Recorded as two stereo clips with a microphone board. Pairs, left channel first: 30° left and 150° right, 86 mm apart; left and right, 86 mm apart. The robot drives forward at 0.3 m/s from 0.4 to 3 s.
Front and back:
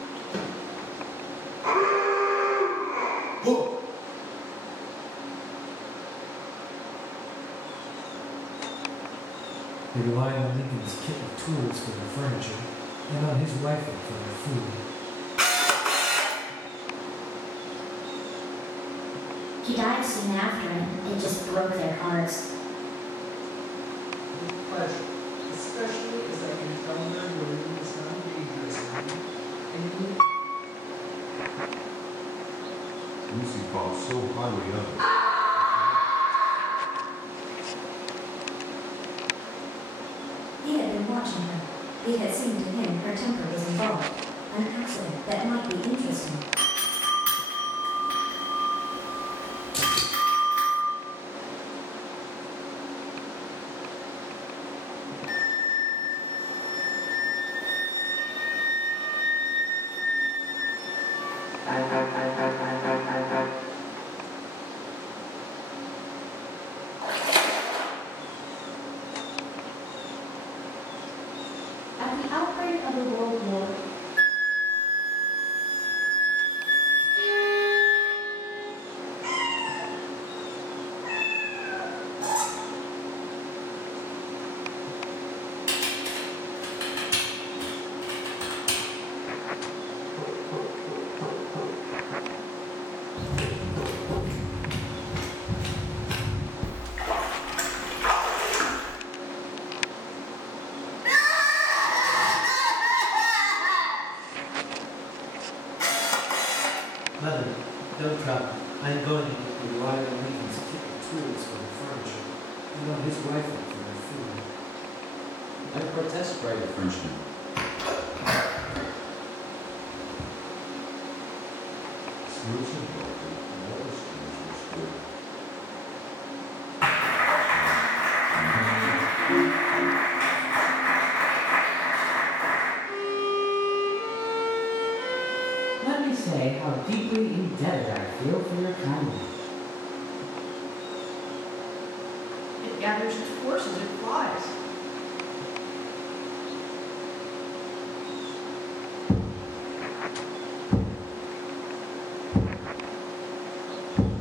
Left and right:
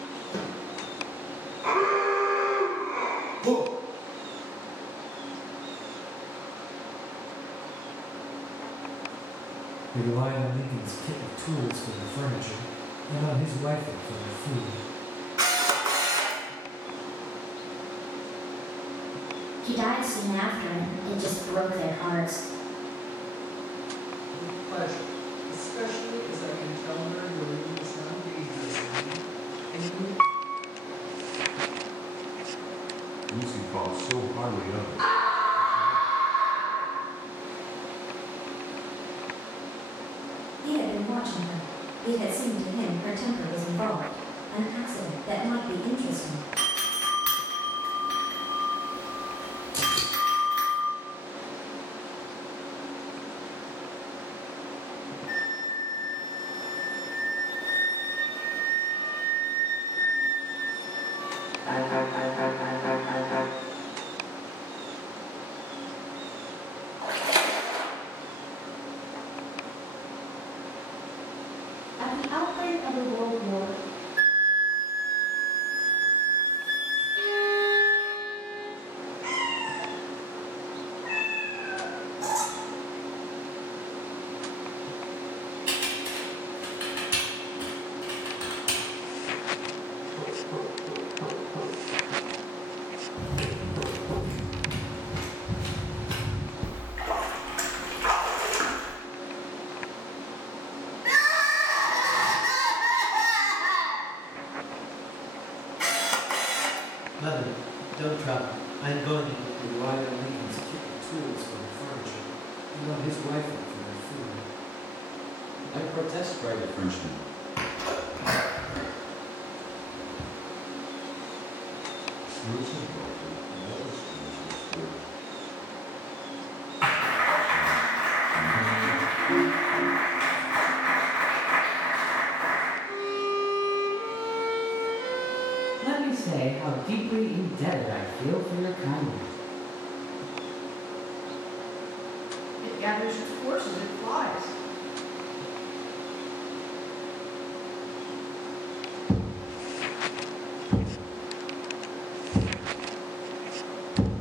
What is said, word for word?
뭐? They relied on Lincoln's kit of tools for their furniture and on his rifle for their food. He died soon after, and it just broke their hearts. With pleasure, especially as I can tell their word is not dangerous and you... Lucy fought so highly of it. He had been watching her. It had seemed to him her temper was involved, an accident that might be interesting. Mother, don't trouble. I am going to rely on Lincoln's kit of tools for their furniture and on his rifle for their food. I protest, Private Frenchman. Let me say how deeply indebted I feel for your kindness. It gathers its forces and flies.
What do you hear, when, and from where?
0.2 s a drawer: 135° left, 1.4 m; by 0.9 s 140° left, 1.5 m
1.6 s an alarm: 165° right, 1.8 m; by 3.3 s 170° right, 2 m
3.4 s a shout: 70° right, 1.9 m
9.9 s a man speaking: 135° left, 1.4 m
15.4 s a camera shutter: 70° right, 0.6 m
19.6 s a woman speaking: 80° right, 1.1 m
24.4 s a woman speaking: straight behind, 1.7 m
30.2 s a piano: 15° left, 0.6 m
33.3 s a man speaking: 15° right, 1.7 m
35.0 s a scream: 175° right, 1.4 m
40.6 s a woman speaking: 110° right, 1.3 m
46.6 s a doorbell: 175° left, 1.7 m
49.7 s scissors: 55° right, 1.0 m
55.3 s a flute: 110° right, 1.8 m
61.6 s a violin: 80° left, 0.5 m
67.0 s a splash: 125° right, 0.5 m
72.0 s a woman speaking: 50° right, 1.9 m
74.2 s a flute: 40° right, 0.7 m
77.2 s a violin: 170° left, 1.1 m
79.2 s a cat meowing: 160° left, 1.8 m
82.2 s a squeak: 135° right, 0.8 m
85.7 s typing on a keyboard: 130° right, 1.3 m
90.2 s knocking: 125° left, 1.3 m
93.2 s footsteps: 105° right, 0.5 m; by 96.5 s 60° right, 2 m
96.6 s a splash: 45° right, 0.9 m
101.0 s crying: 110° right, 0.7 m
105.8 s a camera shutter: 5° right, 0.6 m
107.2 s a man speaking: 175° right, 1.0 m
109.6 s a man speaking: 165° right, 1.5 m
115.7 s a man speaking: 150° right, 1.4 m
117.6 s a sneeze: 130° left, 1.1 m
122.2 s a man speaking: 5° right, 1.7 m
126.8 s a clap: 20° right, 1.4 m
132.8 s a violin: 90° right, 1.1 m
135.8 s a man speaking: 25° right, 2 m
142.6 s a woman speaking: 130° left, 1.1 m
149.1 s a thud: 35° right, 1.8 m